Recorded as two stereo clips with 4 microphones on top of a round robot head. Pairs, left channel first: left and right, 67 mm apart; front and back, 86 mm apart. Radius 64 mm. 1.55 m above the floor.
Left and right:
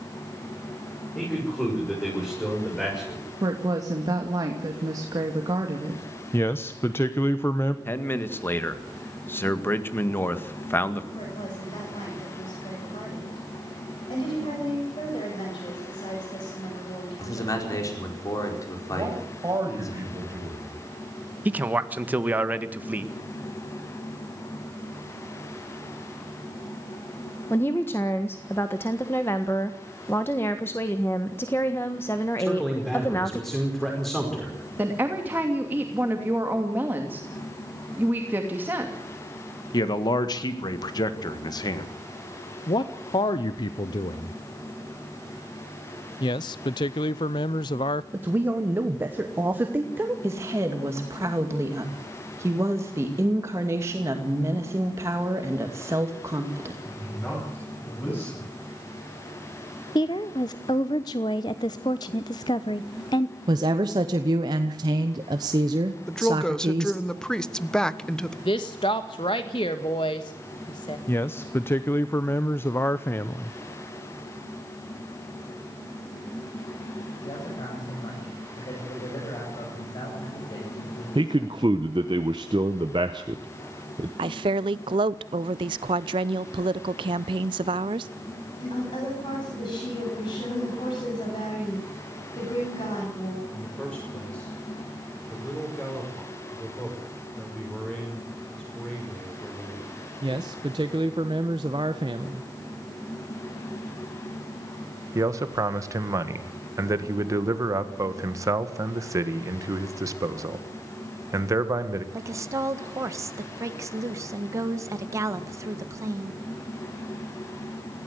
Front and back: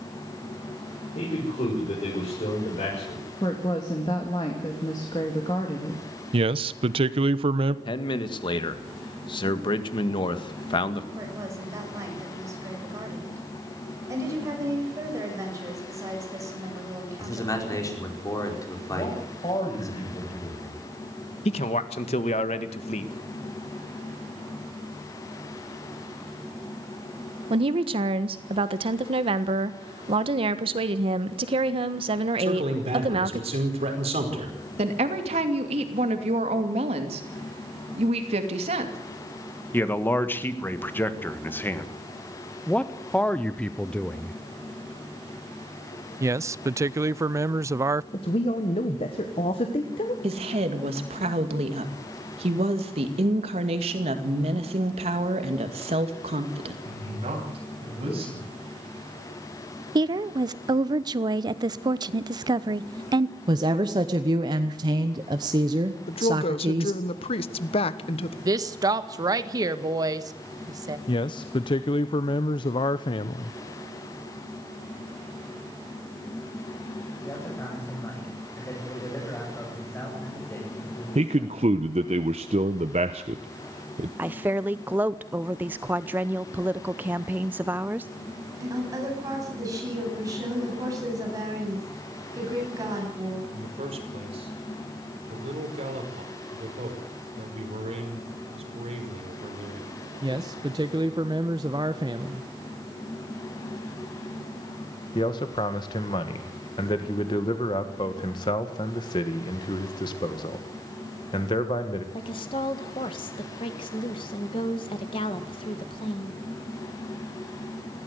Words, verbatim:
He concluded that they were still in the backstreet. For it was in that light that Miss Gray regarded it. Yes, particularly for me. Ten minutes later, Sir Bridgman North found the... For it was in that light that Miss Gray regarded it. And did you have any further adventures besides this one? His imagination went forward to a fight. He can watch until we are ready to flee. When he returned, about the tenth of November, Laudonnière persuaded him to carry home seven or eight of the mountains would soon threaten Sumter. Then every time you eat one of your own melons, you eat fifty cents. He had a large heat ray projector in his hand. What are you people doing? Yes, particularly for members of our... But we are no better off if they don't. His head was proudly up. He was the incarnation of menacing power and of self-confidence. Not listen. Peter was overjoyed at this fortunate discovery, and was ever such a view entertained of Caesar, the Socrates? Had driven the priests back into the... This stops right here, boys, he said. Yes, particularly for members of our family. He concluded that they were still in the basket. I fairly gloat over these quadrennial political campaigns of ours. And on other parts of the shield were shown the horses of Ares, the Greek god. In the first place, the little gallop of the boat that we were in spring. Yes, particularly for members of our family. He also promised him money, and that he would deliver up both himself and the city into his disposal, and thereby mitigate. Like a stalled horse that breaks loose and goes at a gallop through the plain.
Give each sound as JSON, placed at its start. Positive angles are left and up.
{"t": 1.1, "sound": "a man speaking", "azimuth_deg": 10, "distance_m": 6.5}
{"t": 3.4, "sound": "a woman speaking", "azimuth_deg": -55, "distance_m": 2.0}
{"t": 6.3, "sound": "a man speaking", "azimuth_deg": 160, "distance_m": 1.0}
{"t": 7.8, "sound": "a man speaking", "azimuth_deg": 30, "distance_m": 1.7}
{"t": 11.2, "sound": "a woman speaking", "azimuth_deg": 125, "distance_m": 8.5}
{"t": 17.2, "sound": "a man speaking", "azimuth_deg": 50, "distance_m": 4.5}
{"t": 18.9, "sound": "a man speaking", "azimuth_deg": -45, "distance_m": 7.0}
{"t": 21.4, "sound": "a man speaking", "azimuth_deg": -25, "distance_m": 1.7}
{"t": 27.5, "sound": "a woman speaking", "azimuth_deg": 160, "distance_m": 1.4}
{"t": 32.4, "sound": "a man speaking", "azimuth_deg": 180, "distance_m": 5.0}
{"t": 34.8, "sound": "a woman speaking", "azimuth_deg": -160, "distance_m": 2.5}
{"t": 39.7, "sound": "a man speaking", "azimuth_deg": 70, "distance_m": 1.8}
{"t": 42.7, "sound": "a man speaking", "azimuth_deg": 80, "distance_m": 0.9}
{"t": 46.2, "sound": "a man speaking", "azimuth_deg": 120, "distance_m": 0.6}
{"t": 48.1, "sound": "a man speaking", "azimuth_deg": -25, "distance_m": 1.5}
{"t": 50.2, "sound": "a woman speaking", "azimuth_deg": -155, "distance_m": 2.5}
{"t": 56.9, "sound": "a man speaking", "azimuth_deg": 165, "distance_m": 9.5}
{"t": 60.0, "sound": "a woman speaking", "azimuth_deg": 140, "distance_m": 0.9}
{"t": 63.5, "sound": "a woman speaking", "azimuth_deg": -130, "distance_m": 0.9}
{"t": 66.1, "sound": "a woman speaking", "azimuth_deg": 10, "distance_m": 1.2}
{"t": 68.5, "sound": "a woman speaking", "azimuth_deg": 135, "distance_m": 1.4}
{"t": 71.1, "sound": "a man speaking", "azimuth_deg": 35, "distance_m": 0.7}
{"t": 77.2, "sound": "a man speaking", "azimuth_deg": 65, "distance_m": 7.0}
{"t": 81.2, "sound": "a man speaking", "azimuth_deg": -140, "distance_m": 0.8}
{"t": 84.2, "sound": "a woman speaking", "azimuth_deg": -105, "distance_m": 0.7}
{"t": 88.6, "sound": "a woman speaking", "azimuth_deg": 130, "distance_m": 9.0}
{"t": 93.5, "sound": "a man speaking", "azimuth_deg": 170, "distance_m": 5.0}
{"t": 100.2, "sound": "a man speaking", "azimuth_deg": -125, "distance_m": 0.6}
{"t": 105.2, "sound": "a man speaking", "azimuth_deg": -50, "distance_m": 1.8}
{"t": 112.1, "sound": "a woman speaking", "azimuth_deg": -45, "distance_m": 1.7}